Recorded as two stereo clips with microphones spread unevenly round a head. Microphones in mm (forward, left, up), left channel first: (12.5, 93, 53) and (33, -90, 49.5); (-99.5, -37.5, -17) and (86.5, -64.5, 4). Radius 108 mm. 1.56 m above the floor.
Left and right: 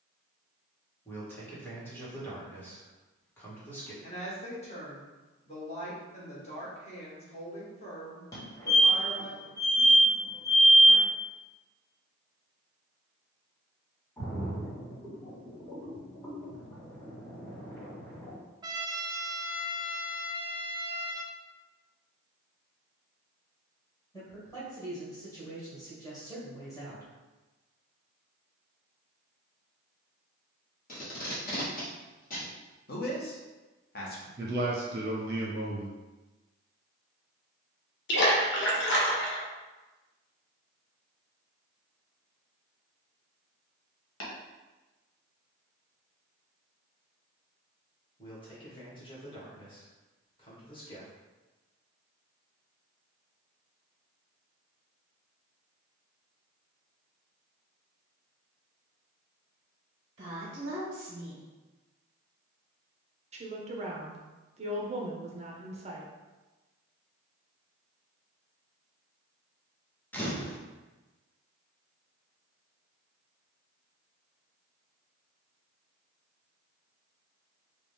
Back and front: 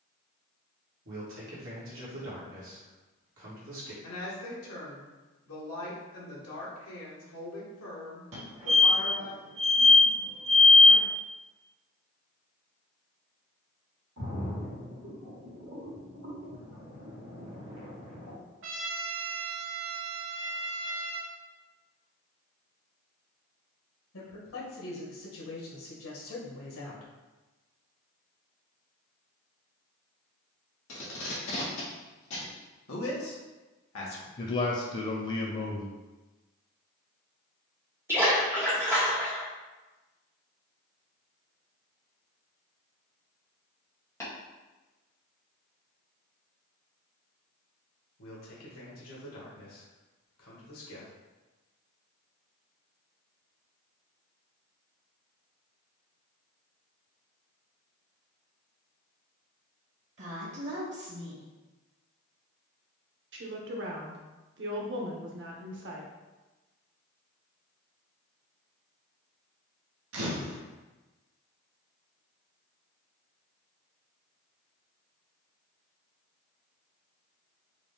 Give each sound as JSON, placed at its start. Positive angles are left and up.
{"t": 1.1, "sound": "a man speaking", "azimuth_deg": 15, "distance_m": 1.5}
{"t": 4.0, "sound": "a woman speaking", "azimuth_deg": 155, "distance_m": 1.4}
{"t": 8.3, "sound": "a fire alarm", "azimuth_deg": 25, "distance_m": 1.7}
{"t": 14.2, "sound": "a splash", "azimuth_deg": 20, "distance_m": 1.9}
{"t": 18.6, "sound": "a trumpet", "azimuth_deg": -15, "distance_m": 0.7}
{"t": 24.1, "sound": "a man speaking", "azimuth_deg": 170, "distance_m": 1.5}
{"t": 30.9, "sound": "tape being pulled", "azimuth_deg": 140, "distance_m": 1.3}
{"t": 32.9, "sound": "a man speaking", "azimuth_deg": 140, "distance_m": 1.0}
{"t": 34.4, "sound": "a man speaking", "azimuth_deg": -135, "distance_m": 0.6}
{"t": 38.1, "sound": "a splash", "azimuth_deg": 70, "distance_m": 0.9}
{"t": 44.2, "sound": "tapping", "azimuth_deg": 90, "distance_m": 1.2}
{"t": 48.2, "sound": "a man speaking", "azimuth_deg": 160, "distance_m": 1.6}
{"t": 60.2, "sound": "a woman speaking", "azimuth_deg": -30, "distance_m": 1.6}
{"t": 63.3, "sound": "a woman speaking", "azimuth_deg": -30, "distance_m": 1.0}
{"t": 70.1, "sound": "a camera shutter", "azimuth_deg": 15, "distance_m": 0.8}